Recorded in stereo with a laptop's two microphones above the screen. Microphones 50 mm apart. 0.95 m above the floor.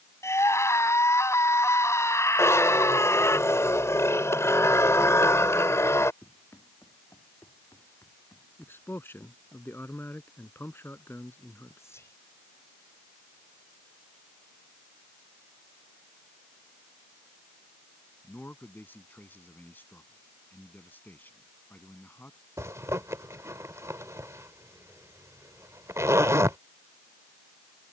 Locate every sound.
0.2 s a scream: 65° left (ahead or behind)
2.4 s a zipper: 70° left (ahead or behind)
6.2 s running footsteps: 70° left (ahead or behind)
8.6 s a man speaking: 45° left (ahead or behind)
11.8 s whispering: 65° left (ahead or behind)
18.2 s a man speaking: 40° left (ahead or behind)
22.6 s a zipper: 75° right (ahead or behind)